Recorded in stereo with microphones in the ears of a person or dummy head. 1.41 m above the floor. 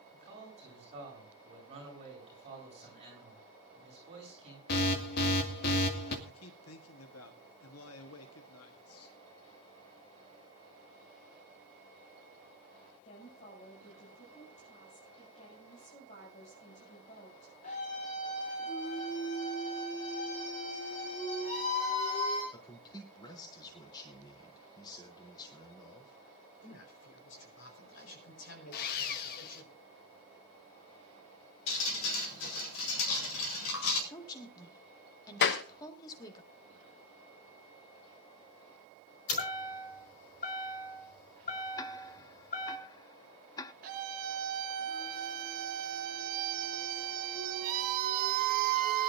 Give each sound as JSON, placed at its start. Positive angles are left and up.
{"t": 0.1, "sound": "a man speaking", "side_deg": -30, "distance_m": 8.5}
{"t": 4.7, "sound": "an alarm", "side_deg": 60, "distance_m": 2.5}
{"t": 6.2, "sound": "a man speaking", "side_deg": 75, "distance_m": 1.3}
{"t": 13.0, "sound": "a woman speaking", "side_deg": 40, "distance_m": 7.0}
{"t": 17.6, "sound": "a scream", "side_deg": 40, "distance_m": 2.5}
{"t": 22.5, "sound": "a man speaking", "side_deg": 25, "distance_m": 3.5}
{"t": 26.6, "sound": "a man speaking", "side_deg": 75, "distance_m": 4.5}
{"t": 28.7, "sound": "sawing", "side_deg": 55, "distance_m": 1.2}
{"t": 31.7, "sound": "dripping", "side_deg": 80, "distance_m": 4.5}
{"t": 34.1, "sound": "a woman speaking", "side_deg": 25, "distance_m": 2.0}
{"t": 35.4, "sound": "a clap", "side_deg": 50, "distance_m": 0.7}
{"t": 39.3, "sound": "a chime", "side_deg": 50, "distance_m": 5.0}
{"t": 41.8, "sound": "ticking", "side_deg": 20, "distance_m": 0.6}
{"t": 43.8, "sound": "a scream", "side_deg": -50, "distance_m": 1.8}